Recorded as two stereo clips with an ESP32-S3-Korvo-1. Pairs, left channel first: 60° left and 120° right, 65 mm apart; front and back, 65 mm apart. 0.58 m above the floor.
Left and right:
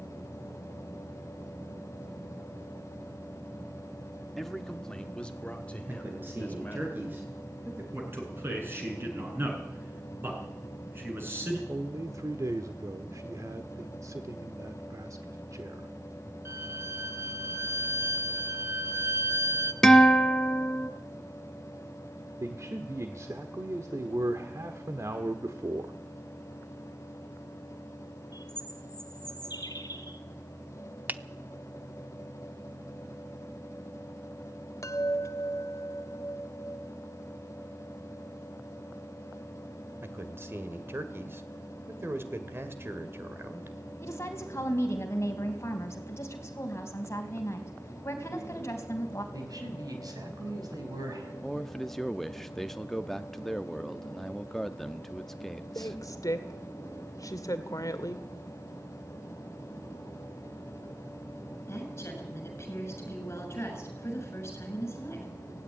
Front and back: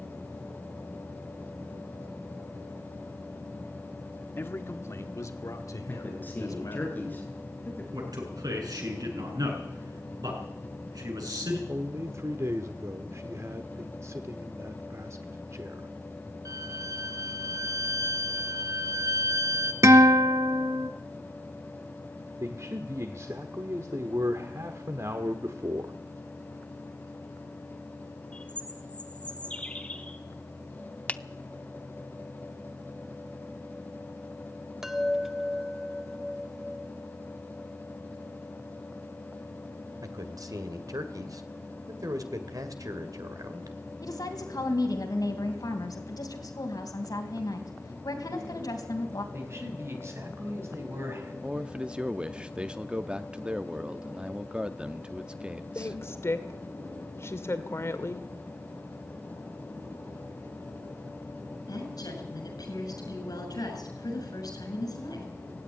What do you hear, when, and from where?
4.4 s a man speaking: 30° right, 1.4 m; by 6.9 s straight ahead, 2.5 m
5.9 s a man speaking: 60° right, 7.5 m
7.9 s a man speaking: 175° right, 6.5 m
11.7 s a man speaking: 145° right, 1.1 m
16.4 s a violin: 160° right, 2.5 m
19.8 s a guitar: 140° left, 1.6 m
22.4 s a man speaking: 150° right, 1.2 m
28.3 s a bird: 70° left, 2.0 m
31.1 s a finger snap: 65° right, 0.6 m
34.8 s a chime: 100° left, 1.1 m
40.0 s a man speaking: 170° right, 2.0 m
44.0 s a woman speaking: 15° left, 3.5 m
49.3 s a man speaking: 135° right, 4.5 m
51.4 s a man speaking: 140° left, 0.6 m
55.8 s a woman speaking: 45° left, 1.9 m
61.7 s a woman speaking: 10° left, 7 m